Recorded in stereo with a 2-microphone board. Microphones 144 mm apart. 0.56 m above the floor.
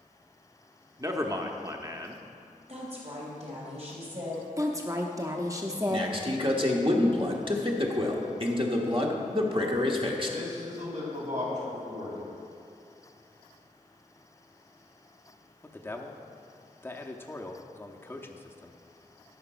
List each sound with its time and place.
1.0 s a man speaking: 25° right (ahead or behind), 0.7 m
2.7 s a woman speaking: 50° right (ahead or behind), 3 m
4.6 s a woman speaking: 25° right (ahead or behind), 0.7 m
5.9 s a man speaking: 40° right (ahead or behind), 1.2 m
10.3 s a man speaking: 60° right (ahead or behind), 4 m
15.6 s a man speaking: 15° left (ahead or behind), 0.7 m